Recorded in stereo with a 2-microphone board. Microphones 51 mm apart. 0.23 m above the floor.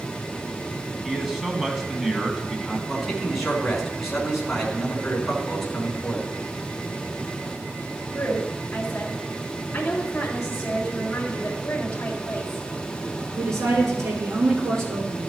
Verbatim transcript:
He is so much the nearer to become. While taking a short rest, we suddenly spied another herd of buffaloes coming toward us. Rude, I said. I know it's not necessary to remind you that we're in a tight place. We decided to take the only course open.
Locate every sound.
1.0 s a man speaking: 5° right (ahead or behind), 1.5 m
2.9 s a man speaking: centre (ahead or behind), 3 m
8.1 s a woman speaking: 15° left (ahead or behind), 3 m
13.4 s a woman speaking: 75° right (ahead or behind), 4.5 m